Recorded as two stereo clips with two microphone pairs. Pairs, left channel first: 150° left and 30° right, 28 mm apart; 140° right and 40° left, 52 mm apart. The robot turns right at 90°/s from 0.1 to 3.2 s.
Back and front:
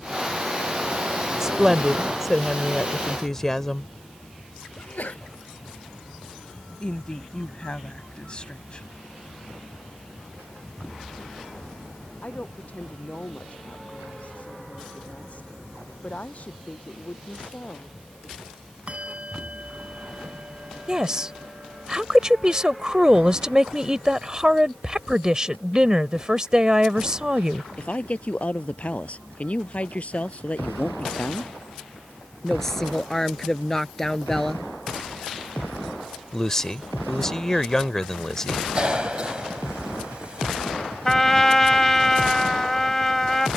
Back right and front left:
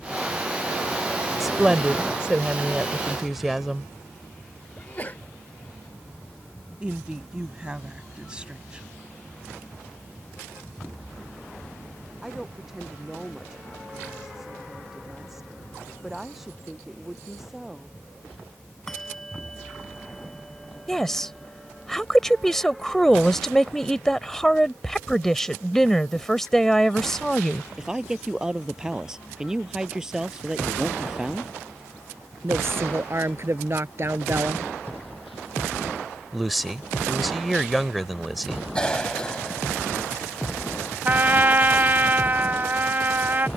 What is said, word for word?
Splendid, said Henriette with enthusiasm. Indeed, you have acted strangely. I don't pretend to know much about ghosts or those with us, but I should think it would be so. Yes. How could you be so cruel as to make me eat that horrid pepper dish at dinner the first day I ever saw you? If I get you out of the palace, can you hide yourself so that you won't be found? No single arm could have knocked down Bella. Lucy, who was a year younger than Lizzie,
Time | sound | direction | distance
1.4 | a woman speaking | 45° right | ?
4.8 | a sneeze | 160° left | ?
6.8 | a woman speaking | 105° left | ?
12.2 | a woman speaking | 125° left | ?
18.9 | a bell | 60° right | ?
20.9 | a woman speaking | 65° right | ?
27.8 | a woman speaking | 120° left | ?
32.4 | a woman speaking | 75° left | ?
36.3 | a man speaking | 130° left | ?
38.8 | a cough | 70° right | ?
41.0 | a trumpet | 80° left | ?